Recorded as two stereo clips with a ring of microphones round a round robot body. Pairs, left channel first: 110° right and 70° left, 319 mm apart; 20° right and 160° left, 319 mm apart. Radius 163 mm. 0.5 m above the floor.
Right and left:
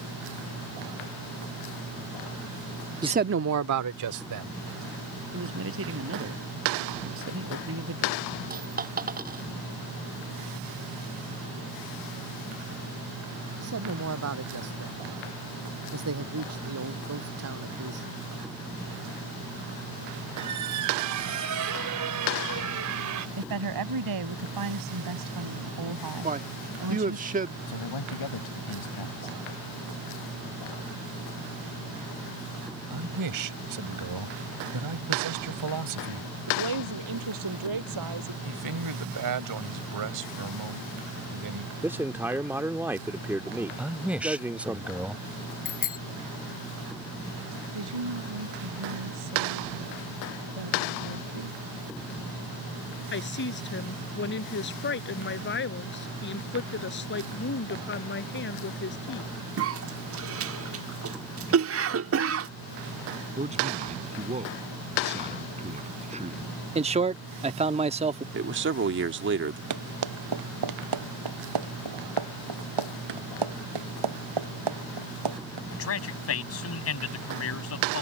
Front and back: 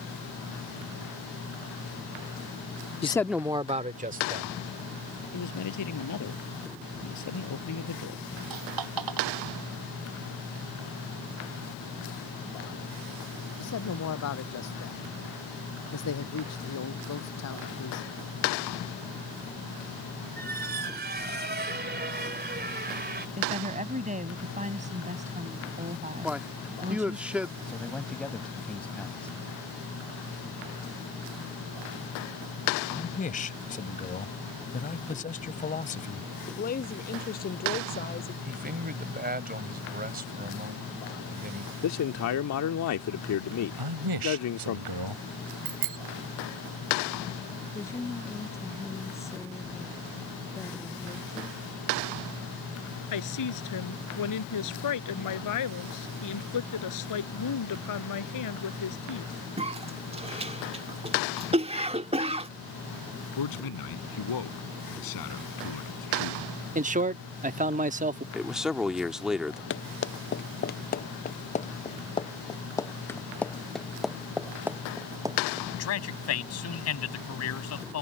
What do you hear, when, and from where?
3.0 s a man speaking: 10° left; by 4.6 s 95° left
5.3 s a man speaking: 15° left
8.5 s a dropped coin: 130° left
13.6 s a man speaking: 20° left
20.4 s a squeak: 95° left
23.4 s a woman speaking: 90° left
26.2 s a man speaking: 75° left
27.7 s a man speaking: 110° right
32.9 s a man speaking: 45° left
36.5 s a woman speaking: 40° left
38.4 s a man speaking: 95° left
41.8 s a man speaking: 15° right
43.8 s a man speaking: 155° left
45.6 s a bicycle bell: 175° right
47.7 s a woman speaking: 60° left
53.1 s a woman speaking: 55° right
59.6 s a cough: 90° left
63.4 s a man speaking: 5° right
66.8 s a man speaking: 120° left
68.3 s a man speaking: 70° left
69.7 s running footsteps: 30° left; by 75.6 s 80° left
75.7 s a man speaking: 65° right